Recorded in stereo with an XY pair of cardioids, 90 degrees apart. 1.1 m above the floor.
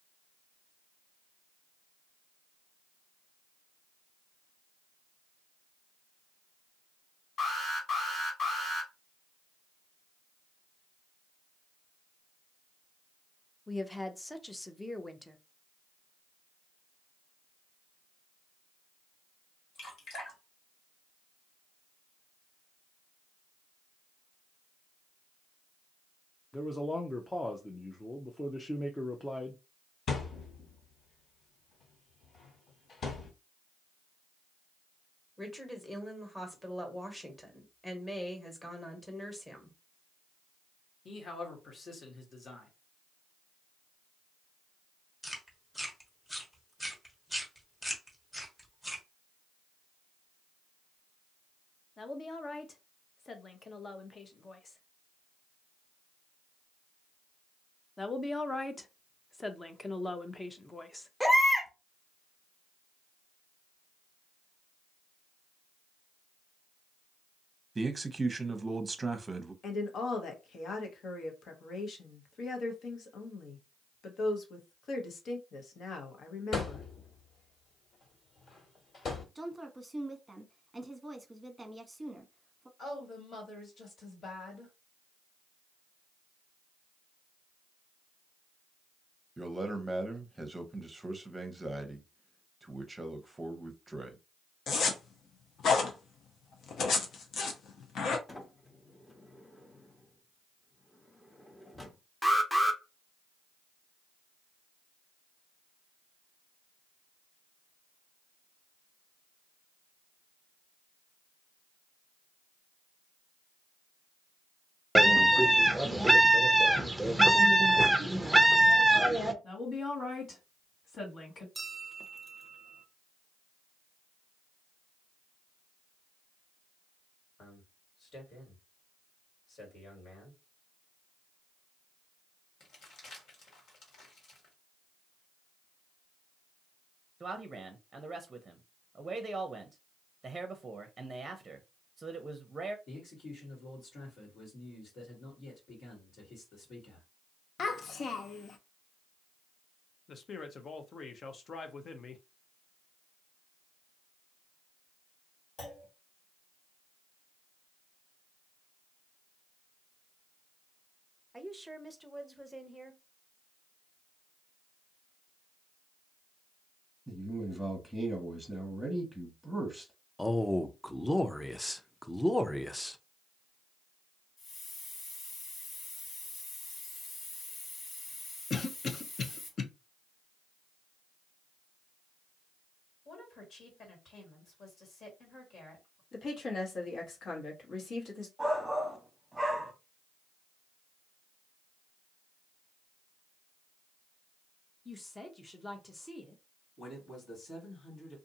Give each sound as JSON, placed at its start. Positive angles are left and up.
{"t": 7.4, "sound": "an alarm", "azimuth_deg": 60, "distance_m": 1.9}
{"t": 13.7, "sound": "a woman speaking", "azimuth_deg": 10, "distance_m": 0.6}
{"t": 19.8, "sound": "dripping", "azimuth_deg": 65, "distance_m": 1.9}
{"t": 26.5, "sound": "a man speaking", "azimuth_deg": 15, "distance_m": 0.6}
{"t": 30.1, "sound": "a thud", "azimuth_deg": 60, "distance_m": 2.0}
{"t": 35.4, "sound": "a woman speaking", "azimuth_deg": 10, "distance_m": 1.3}
{"t": 41.0, "sound": "a man speaking", "azimuth_deg": 50, "distance_m": 1.3}
{"t": 45.2, "sound": "chewing", "azimuth_deg": 10, "distance_m": 1.1}
{"t": 52.0, "sound": "a woman speaking", "azimuth_deg": 40, "distance_m": 0.8}
{"t": 58.0, "sound": "a woman speaking", "azimuth_deg": 20, "distance_m": 0.7}
{"t": 61.2, "sound": "a baby crying", "azimuth_deg": 10, "distance_m": 1.2}
{"t": 67.8, "sound": "a man speaking", "azimuth_deg": -25, "distance_m": 0.8}
{"t": 69.6, "sound": "a woman speaking", "azimuth_deg": 65, "distance_m": 1.0}
{"t": 76.5, "sound": "a thud", "azimuth_deg": 60, "distance_m": 1.7}
{"t": 79.3, "sound": "a woman speaking", "azimuth_deg": -15, "distance_m": 1.0}
{"t": 82.8, "sound": "a woman speaking", "azimuth_deg": 60, "distance_m": 1.9}
{"t": 89.4, "sound": "a man speaking", "azimuth_deg": -15, "distance_m": 0.8}
{"t": 94.7, "sound": "a zipper", "azimuth_deg": 65, "distance_m": 0.7}
{"t": 98.3, "sound": "a sliding door", "azimuth_deg": 20, "distance_m": 1.1}
{"t": 102.2, "sound": "an alarm", "azimuth_deg": 10, "distance_m": 0.7}
{"t": 115.0, "sound": "a scream", "azimuth_deg": -5, "distance_m": 0.6}
{"t": 119.4, "sound": "a woman speaking", "azimuth_deg": 60, "distance_m": 2.0}
{"t": 121.5, "sound": "a bell", "azimuth_deg": -10, "distance_m": 0.8}
{"t": 127.4, "sound": "a man speaking", "azimuth_deg": 60, "distance_m": 1.8}
{"t": 132.6, "sound": "crumpling", "azimuth_deg": 65, "distance_m": 1.8}
{"t": 137.2, "sound": "a man speaking", "azimuth_deg": -30, "distance_m": 0.6}
{"t": 142.9, "sound": "a man speaking", "azimuth_deg": 65, "distance_m": 1.6}
{"t": 147.6, "sound": "a child speaking", "azimuth_deg": 60, "distance_m": 0.6}
{"t": 150.1, "sound": "a man speaking", "azimuth_deg": 55, "distance_m": 0.7}
{"t": 155.6, "sound": "a clunk", "azimuth_deg": 65, "distance_m": 1.7}
{"t": 161.3, "sound": "a woman speaking", "azimuth_deg": -10, "distance_m": 0.7}
{"t": 167.1, "sound": "a man speaking", "azimuth_deg": -5, "distance_m": 1.4}
{"t": 170.2, "sound": "a man speaking", "azimuth_deg": 10, "distance_m": 0.5}
{"t": 174.4, "sound": "a hiss", "azimuth_deg": 65, "distance_m": 1.7}
{"t": 178.5, "sound": "a cough", "azimuth_deg": 50, "distance_m": 0.7}
{"t": 183.1, "sound": "a woman speaking", "azimuth_deg": 65, "distance_m": 1.8}
{"t": 186.1, "sound": "a woman speaking", "azimuth_deg": 65, "distance_m": 1.3}
{"t": 188.4, "sound": "a shout", "azimuth_deg": -10, "distance_m": 1.1}
{"t": 194.8, "sound": "a woman speaking", "azimuth_deg": 20, "distance_m": 0.8}
{"t": 196.8, "sound": "a man speaking", "azimuth_deg": 55, "distance_m": 1.8}